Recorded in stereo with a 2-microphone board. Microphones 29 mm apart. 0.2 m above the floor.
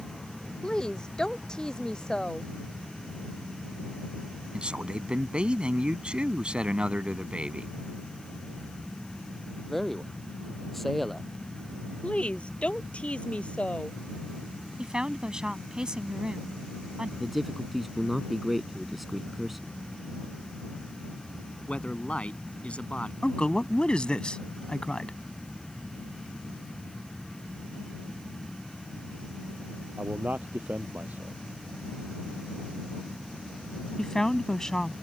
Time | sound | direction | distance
0.6 | a woman speaking | 25° left (ahead or behind) | ?
4.5 | a man speaking | 40° right (ahead or behind) | ?
9.7 | a man speaking | 5° left (ahead or behind) | ?
12.0 | a woman speaking | 45° left (ahead or behind) | ?
14.8 | a woman speaking | 30° right (ahead or behind) | ?
17.2 | a man speaking | 5° right (ahead or behind) | ?
21.7 | a man speaking | 45° left (ahead or behind) | ?
23.2 | a man speaking | 35° left (ahead or behind) | ?
30.0 | a man speaking | 80° right | ?
34.0 | a woman speaking | 20° left (ahead or behind) | ?